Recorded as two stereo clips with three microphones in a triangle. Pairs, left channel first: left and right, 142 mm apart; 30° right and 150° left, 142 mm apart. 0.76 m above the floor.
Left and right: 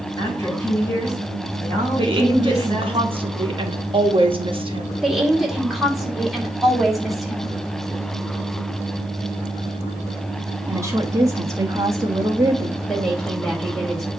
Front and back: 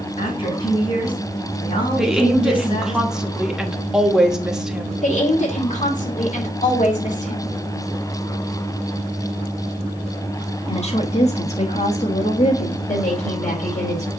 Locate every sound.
0.2 s a woman speaking: 20° left, 5 m
2.0 s a woman speaking: 125° right, 1.3 m
5.0 s a woman speaking: straight ahead, 2.5 m
10.7 s a woman speaking: 25° right, 1.3 m
12.9 s a woman speaking: 5° left, 4 m